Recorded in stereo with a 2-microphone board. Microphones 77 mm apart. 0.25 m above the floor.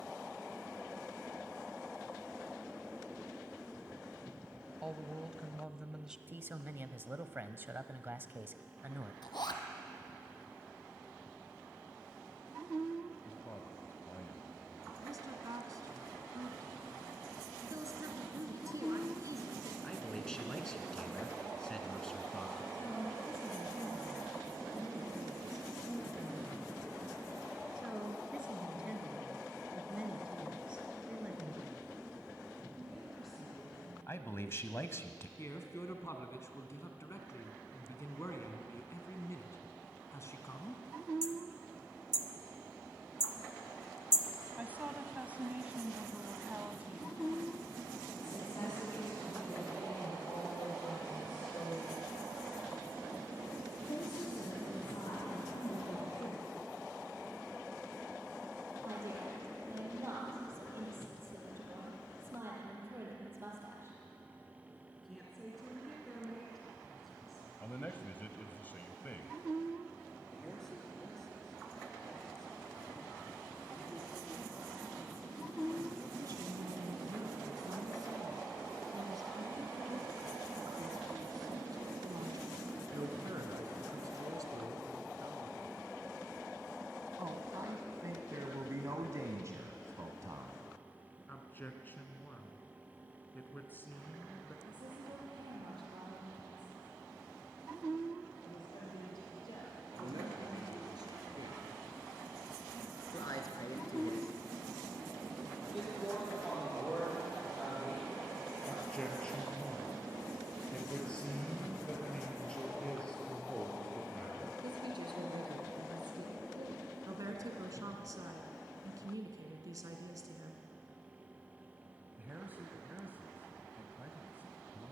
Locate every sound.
4.8 s a woman speaking: 10° right (ahead or behind), 1.0 m
6.3 s a man speaking: 30° right (ahead or behind), 1.0 m
9.2 s a zipper: 65° left (ahead or behind), 1.9 m
13.2 s a man speaking: 35° left (ahead or behind), 1.3 m
15.0 s a woman speaking: 50° right (ahead or behind), 1.8 m
17.7 s a woman speaking: 45° right (ahead or behind), 3 m
19.8 s a man speaking: 10° left (ahead or behind), 3 m
22.7 s a woman speaking: 45° left (ahead or behind), 4 m
27.8 s a woman speaking: 15° right (ahead or behind), 3 m
32.8 s a woman speaking: 5° left (ahead or behind), 8.5 m
34.1 s a man speaking: 35° left (ahead or behind), 1.4 m
35.4 s a man speaking: 40° left (ahead or behind), 2.5 m
41.2 s hammering: 60° right (ahead or behind), 1.0 m
44.5 s a woman speaking: 20° right (ahead or behind), 1.5 m
48.2 s a woman speaking: 60° left (ahead or behind), 9.5 m
53.9 s a woman speaking: 75° left (ahead or behind), 6.5 m
58.8 s a woman speaking: 30° right (ahead or behind), 6 m
65.0 s a woman speaking: 5° left (ahead or behind), 3 m
67.6 s a man speaking: 25° left (ahead or behind), 1.1 m
70.3 s a man speaking: 5° left (ahead or behind), 5.5 m
76.2 s a woman speaking: 55° right (ahead or behind), 2.5 m
82.9 s a man speaking: 50° right (ahead or behind), 2.5 m
87.2 s a man speaking: 45° right (ahead or behind), 1.6 m
91.3 s a man speaking: 25° left (ahead or behind), 2 m
94.7 s a woman speaking: 70° right (ahead or behind), 6.5 m
98.4 s a woman speaking: 75° left (ahead or behind), 5 m
99.9 s a man speaking: 60° right (ahead or behind), 5 m
103.1 s a man speaking: 50° left (ahead or behind), 3 m
105.6 s a man speaking: centre (ahead or behind), 8.5 m
108.7 s a man speaking: 15° left (ahead or behind), 4 m
114.6 s a woman speaking: 70° right (ahead or behind), 4.5 m
117.1 s a woman speaking: 50° right (ahead or behind), 3 m
122.2 s a man speaking: 25° right (ahead or behind), 1.4 m